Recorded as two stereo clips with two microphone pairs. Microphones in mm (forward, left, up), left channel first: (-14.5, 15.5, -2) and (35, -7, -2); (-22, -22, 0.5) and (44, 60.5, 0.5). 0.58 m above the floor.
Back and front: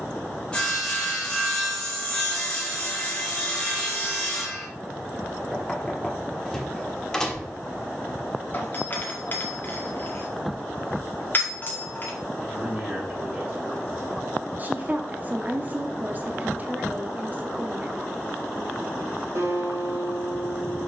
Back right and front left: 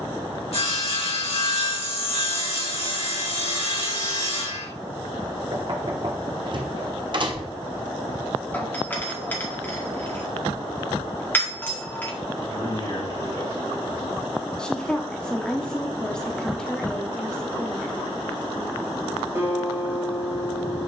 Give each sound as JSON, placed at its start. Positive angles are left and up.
{"t": 0.5, "sound": "sawing", "azimuth_deg": -135, "distance_m": 3.0}
{"t": 5.5, "sound": "knocking", "azimuth_deg": 80, "distance_m": 1.2}
{"t": 8.5, "sound": "a doorbell", "azimuth_deg": 175, "distance_m": 1.6}
{"t": 12.4, "sound": "a man speaking", "azimuth_deg": -90, "distance_m": 4.0}
{"t": 14.6, "sound": "a woman speaking", "azimuth_deg": -50, "distance_m": 0.7}
{"t": 19.4, "sound": "a guitar", "azimuth_deg": -15, "distance_m": 3.5}